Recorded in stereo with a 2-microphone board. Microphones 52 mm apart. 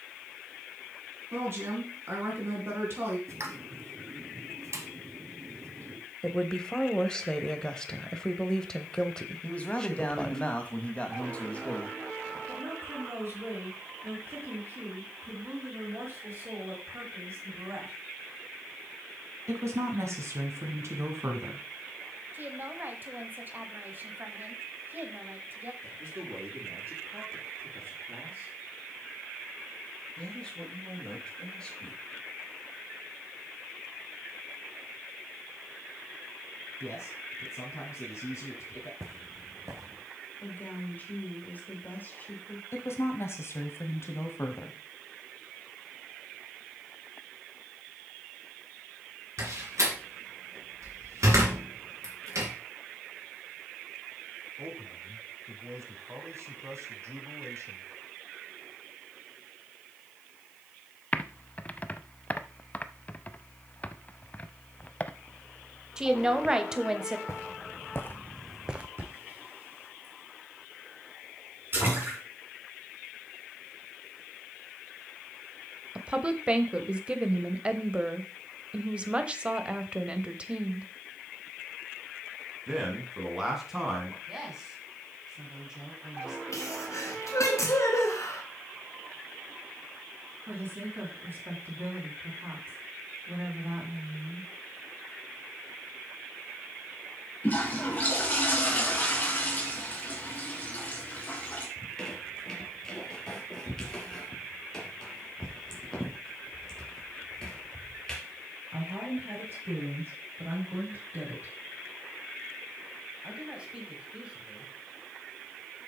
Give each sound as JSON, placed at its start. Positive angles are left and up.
{"t": 1.3, "sound": "a woman speaking", "side_deg": -50, "distance_m": 3.5}
{"t": 3.3, "sound": "a pop", "side_deg": -60, "distance_m": 1.5}
{"t": 6.2, "sound": "a woman speaking", "side_deg": 10, "distance_m": 1.0}
{"t": 9.4, "sound": "a man speaking", "side_deg": 25, "distance_m": 1.7}
{"t": 12.5, "sound": "a woman speaking", "side_deg": -50, "distance_m": 3.5}
{"t": 19.5, "sound": "a woman speaking", "side_deg": -60, "distance_m": 2.5}
{"t": 22.3, "sound": "a woman speaking", "side_deg": -40, "distance_m": 1.4}
{"t": 25.8, "sound": "a man speaking", "side_deg": -55, "distance_m": 3.0}
{"t": 30.2, "sound": "a man speaking", "side_deg": 10, "distance_m": 4.5}
{"t": 36.8, "sound": "a man speaking", "side_deg": 60, "distance_m": 2.0}
{"t": 39.0, "sound": "footsteps", "side_deg": -65, "distance_m": 1.4}
{"t": 40.4, "sound": "a woman speaking", "side_deg": 35, "distance_m": 2.5}
{"t": 42.7, "sound": "a woman speaking", "side_deg": 50, "distance_m": 1.5}
{"t": 49.4, "sound": "a door slam", "side_deg": -70, "distance_m": 3.0}
{"t": 54.6, "sound": "a man speaking", "side_deg": -60, "distance_m": 2.0}
{"t": 61.1, "sound": "typing on a keyboard", "side_deg": 25, "distance_m": 0.6}
{"t": 66.0, "sound": "a woman speaking", "side_deg": -15, "distance_m": 1.1}
{"t": 67.3, "sound": "footsteps", "side_deg": 70, "distance_m": 1.6}
{"t": 69.0, "sound": "a splash", "side_deg": -45, "distance_m": 5.5}
{"t": 76.0, "sound": "a woman speaking", "side_deg": -20, "distance_m": 0.9}
{"t": 82.7, "sound": "a man speaking", "side_deg": -10, "distance_m": 2.5}
{"t": 84.3, "sound": "a woman speaking", "side_deg": -15, "distance_m": 3.0}
{"t": 86.5, "sound": "a sneeze", "side_deg": 70, "distance_m": 2.5}
{"t": 90.5, "sound": "a woman speaking", "side_deg": -45, "distance_m": 3.0}
{"t": 97.4, "sound": "a toilet flushing", "side_deg": 30, "distance_m": 3.0}
{"t": 101.8, "sound": "a squeak", "side_deg": 10, "distance_m": 3.0}
{"t": 108.7, "sound": "a woman speaking", "side_deg": -35, "distance_m": 3.0}
{"t": 113.2, "sound": "a man speaking", "side_deg": -20, "distance_m": 2.5}